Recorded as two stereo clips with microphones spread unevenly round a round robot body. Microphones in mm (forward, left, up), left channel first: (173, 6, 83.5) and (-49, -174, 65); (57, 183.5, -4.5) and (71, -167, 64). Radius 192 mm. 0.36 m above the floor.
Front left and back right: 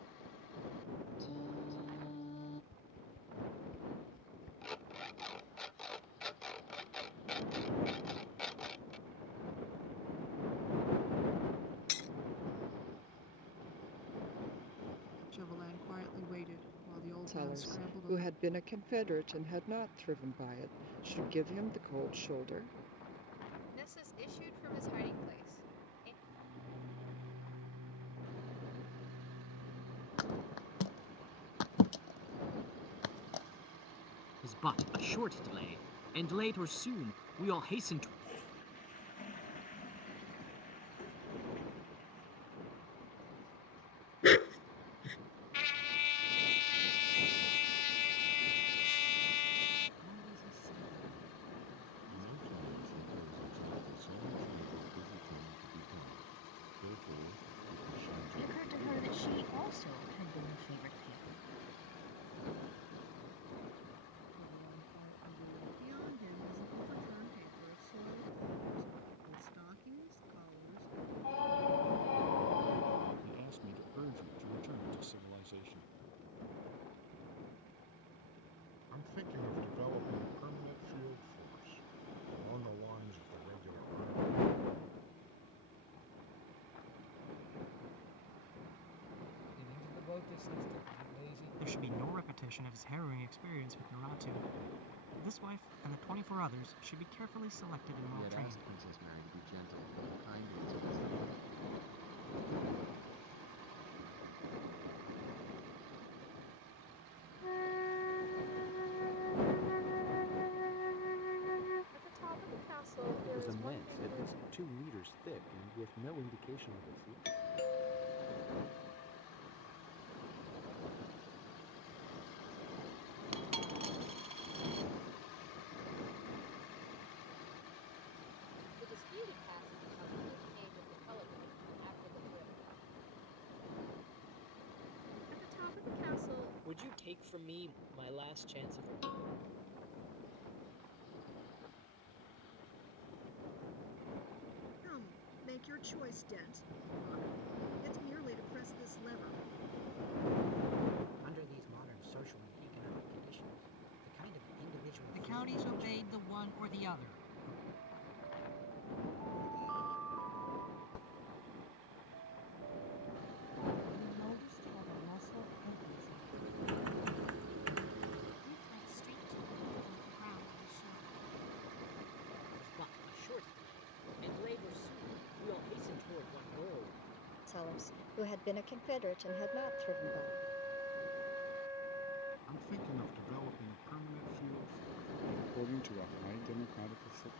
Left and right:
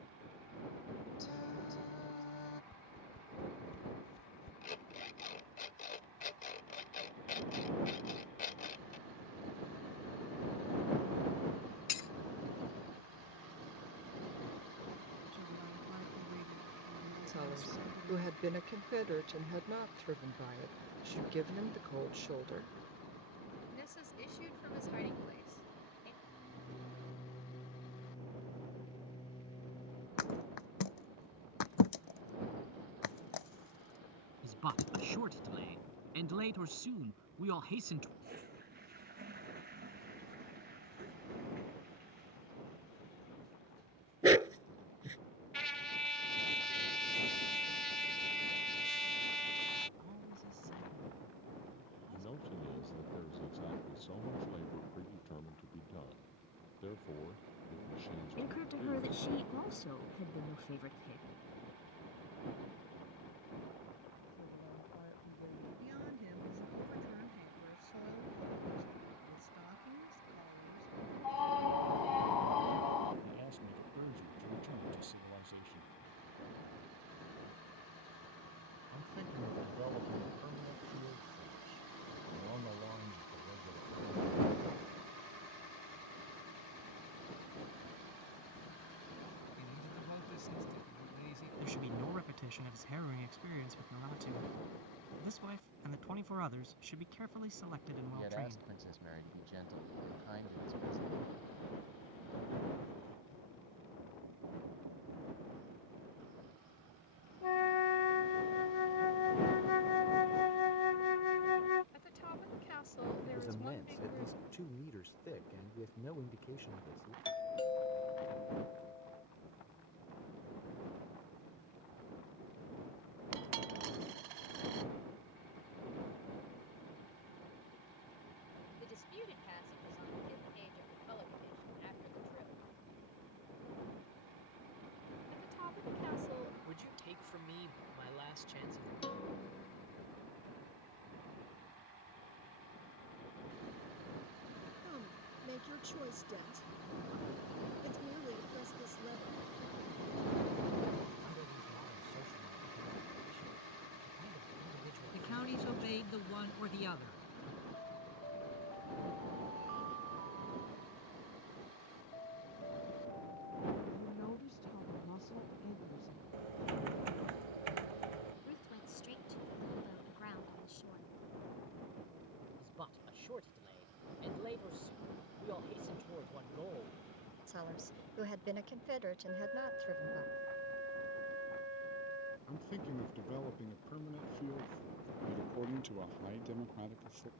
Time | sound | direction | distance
1.2 | singing | 115° left | ?
2.7 | a whoosh | 105° left | ?
4.6 | an alarm clock | 130° left | ?
11.9 | breaking glass | 45° left | ?
15.3 | a woman speaking | 50° right | ?
17.3 | a woman speaking | 145° right | ?
23.7 | a woman speaking | 35° left | ?
26.2 | a microwave | 170° left | ?
30.2 | a thud | 65° left | ?
34.4 | a man speaking | 50° right | ?
38.2 | a toilet flushing | 25° right | ?
44.2 | a dog barking | 10° right | ?
45.5 | a trumpet | 5° left | ?
50.0 | a woman speaking | 105° right | ?
52.1 | a man speaking | 170° left | ?
58.4 | a woman speaking | 50° left | ?
64.3 | a woman speaking | 80° left | ?
65.8 | a woman speaking | 125° right | ?
71.2 | a scream | 90° left | ?
73.2 | a man speaking | 125° right | ?
78.9 | a man speaking | 145° right | ?
89.6 | a man speaking | 110° left | ?
91.6 | a man speaking | 135° right | ?
98.1 | a man speaking | 120° right | ?
104.0 | knocking | 130° right | ?
107.4 | a flute | 105° left | ?
111.9 | a woman speaking | 145° left | ?
113.2 | a man speaking | 120° left | ?
117.2 | a doorbell | 55° left | ?
123.3 | a dropped coin | 70° right | ?
128.8 | a woman speaking | 150° left | ?
135.3 | a woman speaking | 165° right | ?
136.7 | a man speaking | 85° right | ?
139.0 | a piano | 15° left | ?
144.8 | a woman speaking | 15° right | ?
151.2 | a man speaking | 135° right | ?
155.1 | a man speaking | 55° left | ?
157.7 | an alarm | 125° right | ?
163.9 | a woman speaking | 45° left | ?
166.3 | typing on a keyboard | 105° right | ?
168.4 | a woman speaking | 85° left | ?
172.6 | a man speaking | 5° right | ?
177.5 | a woman speaking | 30° right | ?
179.2 | a flute | 90° right | ?
182.5 | a man speaking | 15° left | ?
185.3 | a man speaking | 20° right | ?